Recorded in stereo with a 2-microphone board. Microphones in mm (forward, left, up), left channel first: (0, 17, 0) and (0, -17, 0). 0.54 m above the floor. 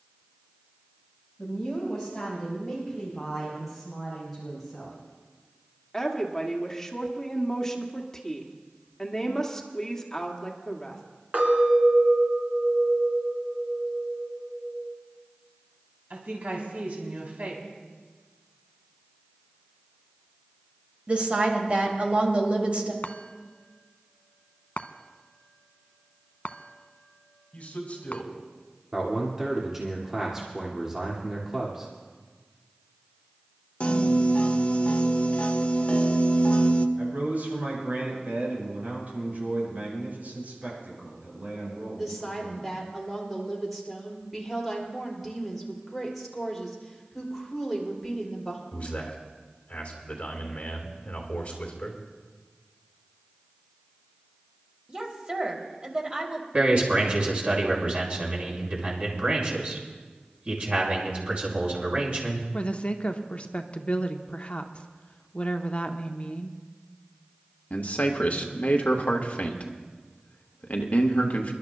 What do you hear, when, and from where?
1.4 s a woman speaking: 10° left (ahead or behind), 3.5 m; by 5.0 s 5° right (ahead or behind), 5.5 m
5.9 s a woman speaking: 15° left (ahead or behind), 1.4 m
11.3 s a clink: 50° right (ahead or behind), 4.5 m
16.1 s a woman speaking: 60° right (ahead or behind), 3 m
21.1 s a woman speaking: 40° right (ahead or behind), 2 m
23.0 s a chime: 60° left (ahead or behind), 0.6 m
27.5 s a man speaking: 45° left (ahead or behind), 3.5 m
28.9 s a man speaking: 15° right (ahead or behind), 1.5 m
33.8 s a piano: 40° left (ahead or behind), 0.6 m
37.0 s a man speaking: 60° right (ahead or behind), 7 m
42.0 s a woman speaking: centre (ahead or behind), 2 m
48.7 s a man speaking: 45° left (ahead or behind), 2.5 m
54.9 s a woman speaking: 30° right (ahead or behind), 2.5 m
56.5 s a man speaking: 40° right (ahead or behind), 4 m
62.5 s a woman speaking: 40° left (ahead or behind), 0.8 m
67.7 s a man speaking: 50° left (ahead or behind), 1.2 m